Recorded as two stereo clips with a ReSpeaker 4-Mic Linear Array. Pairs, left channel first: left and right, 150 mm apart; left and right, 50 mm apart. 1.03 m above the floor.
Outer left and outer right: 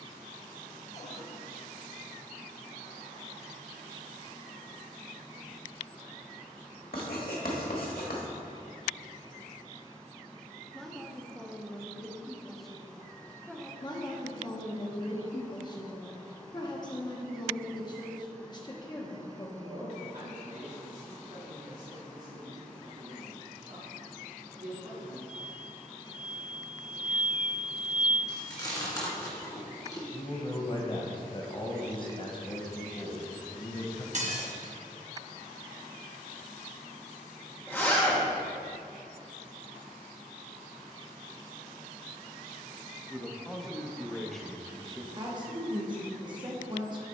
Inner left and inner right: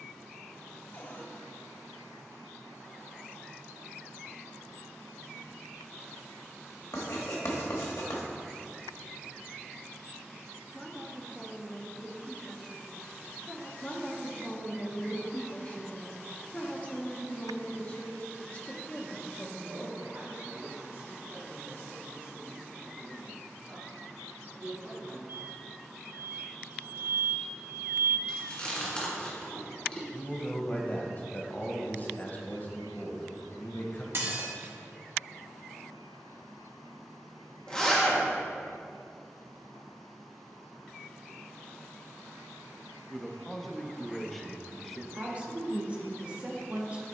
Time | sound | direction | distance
0.9 | a cupboard door | 50° left (ahead or behind) | 0.8 m
6.9 | writing | 85° left | 1.3 m
10.7 | a woman speaking | 5° left (ahead or behind) | 0.6 m
13.8 | a woman speaking | 30° left (ahead or behind) | 0.9 m
19.6 | a man speaking | 55° right (ahead or behind) | 1.7 m
25.3 | an explosion | 65° right (ahead or behind) | 1.3 m
28.3 | chewing | 25° left (ahead or behind) | 1.8 m
30.1 | a man speaking | 35° left (ahead or behind) | 0.8 m
34.1 | dishes clattering | 50° right (ahead or behind) | 0.9 m
37.7 | a zipper | 15° left (ahead or behind) | 1.1 m
43.1 | a man speaking | 5° left (ahead or behind) | 0.6 m
45.1 | a woman speaking | 30° right (ahead or behind) | 1.1 m